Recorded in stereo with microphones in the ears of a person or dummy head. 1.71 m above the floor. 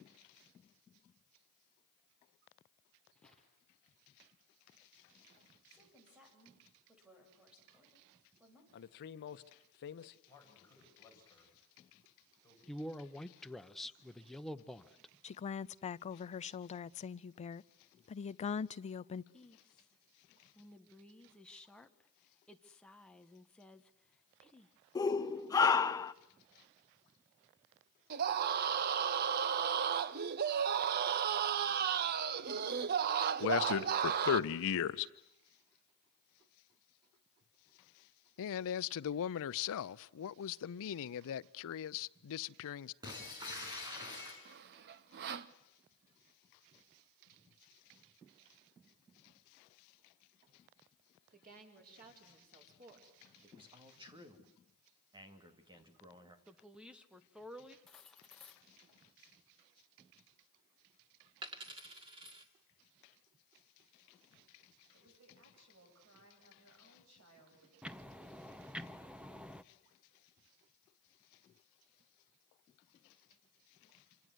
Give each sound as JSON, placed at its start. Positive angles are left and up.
{"t": 3.1, "sound": "footsteps", "side_deg": 5, "distance_m": 3.0}
{"t": 5.7, "sound": "a woman speaking", "side_deg": -5, "distance_m": 8.5}
{"t": 8.7, "sound": "a man speaking", "side_deg": 55, "distance_m": 1.1}
{"t": 10.3, "sound": "a man speaking", "side_deg": 15, "distance_m": 8.5}
{"t": 12.7, "sound": "a man speaking", "side_deg": -5, "distance_m": 1.0}
{"t": 15.2, "sound": "a woman speaking", "side_deg": 30, "distance_m": 0.5}
{"t": 19.3, "sound": "a woman speaking", "side_deg": 5, "distance_m": 1.2}
{"t": 24.9, "sound": "a shout", "side_deg": 15, "distance_m": 0.7}
{"t": 28.1, "sound": "a scream", "side_deg": -55, "distance_m": 1.0}
{"t": 33.4, "sound": "a man speaking", "side_deg": 65, "distance_m": 1.1}
{"t": 38.4, "sound": "a man speaking", "side_deg": 70, "distance_m": 0.7}
{"t": 43.0, "sound": "breaking glass", "side_deg": -20, "distance_m": 6.0}
{"t": 44.5, "sound": "sawing", "side_deg": -60, "distance_m": 0.9}
{"t": 51.3, "sound": "a woman speaking", "side_deg": -50, "distance_m": 5.5}
{"t": 53.4, "sound": "a man speaking", "side_deg": -25, "distance_m": 2.5}
{"t": 56.5, "sound": "a woman speaking", "side_deg": -5, "distance_m": 1.2}
{"t": 57.9, "sound": "cutlery clinking", "side_deg": 5, "distance_m": 0.9}
{"t": 61.4, "sound": "a dropped coin", "side_deg": -30, "distance_m": 2.0}
{"t": 64.9, "sound": "a woman speaking", "side_deg": -75, "distance_m": 9.5}
{"t": 67.8, "sound": "ticking", "side_deg": -5, "distance_m": 0.7}